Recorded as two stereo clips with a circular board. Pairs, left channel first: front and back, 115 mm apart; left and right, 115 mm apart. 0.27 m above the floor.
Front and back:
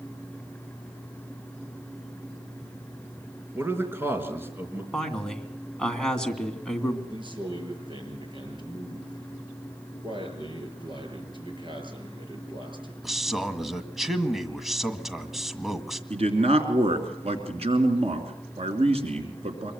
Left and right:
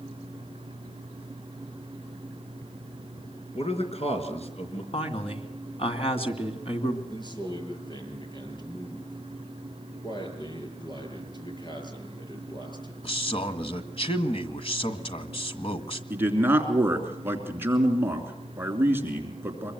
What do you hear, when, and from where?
3.5 s a man speaking: 110° left, 3.5 m
4.9 s a woman speaking: 85° left, 2.5 m
7.1 s a man speaking: 140° left, 6 m
13.0 s a man speaking: 95° left, 1.7 m
16.1 s a man speaking: 160° right, 3 m